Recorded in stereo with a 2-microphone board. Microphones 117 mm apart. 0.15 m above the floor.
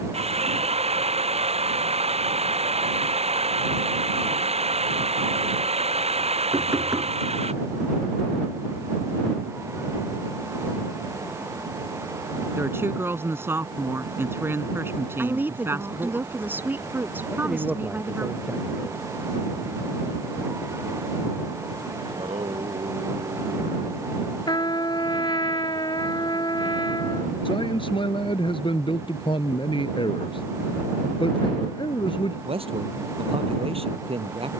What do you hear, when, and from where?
0.1 s a drill: 70° right (ahead or behind)
6.5 s knocking: 40° right (ahead or behind)
12.6 s a woman speaking: 20° right (ahead or behind)
15.2 s a woman speaking: 20° right (ahead or behind)
17.3 s a man speaking: 10° right (ahead or behind)
22.1 s singing: 65° right (ahead or behind)
24.5 s a trumpet: 45° left (ahead or behind)
27.4 s a man speaking: 50° left (ahead or behind)
32.5 s a man speaking: 60° right (ahead or behind)